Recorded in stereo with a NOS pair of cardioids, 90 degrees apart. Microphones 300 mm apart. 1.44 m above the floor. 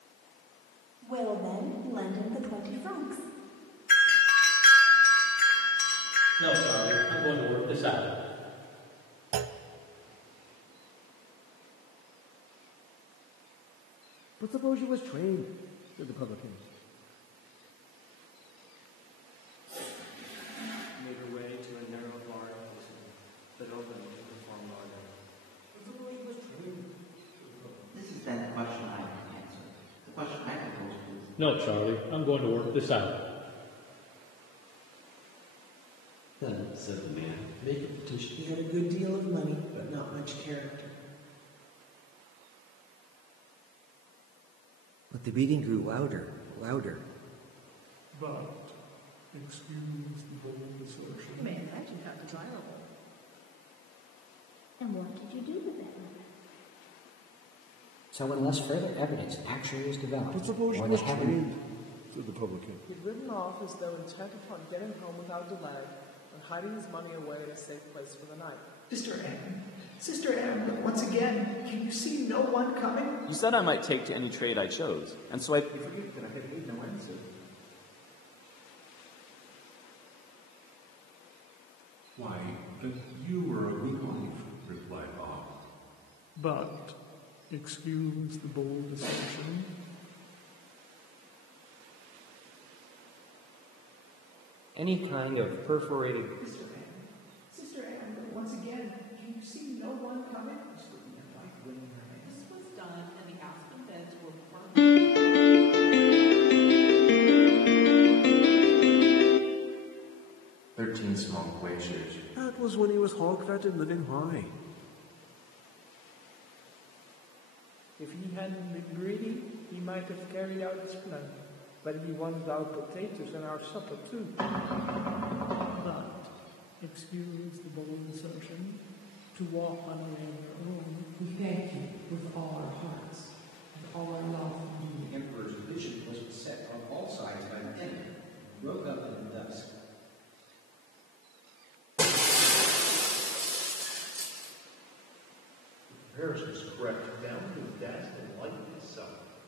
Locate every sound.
1.0 s a woman speaking: 25° right, 2.5 m; by 3.3 s 5° right, 3.5 m
3.9 s a doorbell: 35° left, 1.7 m
6.4 s a man speaking: 50° right, 4 m
9.3 s a clunk: 65° right, 0.5 m
14.4 s a man speaking: 60° left, 0.5 m
19.7 s a toilet flushing: 35° right, 3 m
21.0 s a man speaking: 55° left, 1.9 m
25.7 s a man speaking: 65° right, 4.5 m
27.9 s a man speaking: 60° right, 4 m
31.4 s a man speaking: 25° left, 0.8 m
36.4 s a man speaking: 65° left, 1.3 m
38.4 s a woman speaking: 35° right, 2.5 m
45.1 s a man speaking: 50° right, 0.6 m
48.1 s a woman speaking: 50° right, 1.4 m
51.4 s a woman speaking: 65° right, 1.1 m
54.8 s a woman speaking: 50° left, 1.1 m
58.1 s a man speaking: 15° left, 1.3 m
60.3 s a man speaking: 25° right, 0.6 m
62.9 s a woman speaking: 15° left, 1.2 m
68.9 s a man speaking: 50° left, 2 m
73.3 s a man speaking: 15° left, 0.5 m
75.7 s a man speaking: 10° right, 2.5 m
82.2 s a man speaking: 60° right, 1.8 m
86.4 s a woman speaking: 60° left, 0.8 m
89.0 s a snare drum: 50° right, 3.5 m
94.8 s a man speaking: 20° right, 0.9 m
96.4 s a man speaking: 20° right, 1.7 m
102.2 s a woman speaking: 30° right, 3.5 m
104.8 s a piano: 40° left, 0.6 m
110.8 s a man speaking: 10° right, 2 m
112.4 s a man speaking: 50° left, 0.7 m
118.0 s a woman speaking: 5° left, 1.4 m
124.4 s knocking: 10° right, 2 m
125.8 s a woman speaking: 50° left, 1.4 m
131.2 s a woman speaking: 65° right, 1.5 m
135.0 s a man speaking: 65° right, 2.5 m
142.0 s breaking glass: 10° right, 3 m
145.9 s a man speaking: 35° right, 4.5 m